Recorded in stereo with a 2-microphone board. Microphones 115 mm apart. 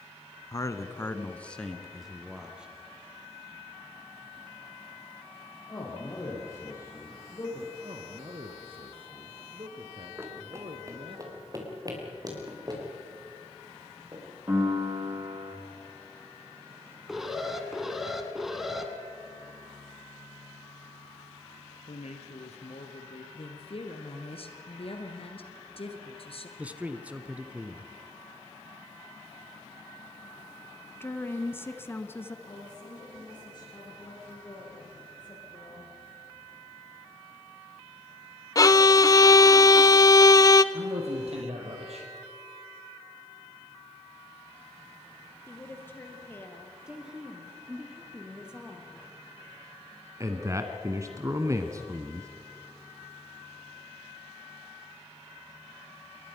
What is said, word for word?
The heart of the cardinal sank as he watched. Oh, mother, it's so sweet. Look at, oh, mother, it's so sweet. Look at that. Oh, isn't that? Her nature was morbidly inferior, on this, on the other hand, difficult to see. The streets are pretty clean. Stir in six ounces of And that finished the romance, please.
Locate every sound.
0.5 s a man speaking: 30° left (ahead or behind), 1.3 m; by 2.7 s 10° right (ahead or behind), 2.5 m
5.7 s a man speaking: 30° left (ahead or behind), 5.5 m
7.8 s a man speaking: 50° right (ahead or behind), 2.5 m
10.2 s running footsteps: 20° right (ahead or behind), 3 m; by 14.2 s 35° right (ahead or behind), 9.5 m
14.5 s a piano: 25° right (ahead or behind), 5.5 m
17.1 s an alarm: centre (ahead or behind), 2.0 m
21.9 s a man speaking: 65° left (ahead or behind), 3 m
23.3 s a woman speaking: 55° left (ahead or behind), 2.5 m
26.6 s a man speaking: 10° right (ahead or behind), 1.2 m
31.0 s a woman speaking: 20° left (ahead or behind), 1.2 m
32.5 s a woman speaking: 40° left (ahead or behind), 9.5 m
38.5 s a violin: 30° left (ahead or behind), 0.6 m
40.7 s a man speaking: 65° right (ahead or behind), 4 m
45.5 s a woman speaking: 20° left (ahead or behind), 3.5 m
46.9 s a woman speaking: 5° right (ahead or behind), 4 m
50.2 s a man speaking: 25° right (ahead or behind), 1.1 m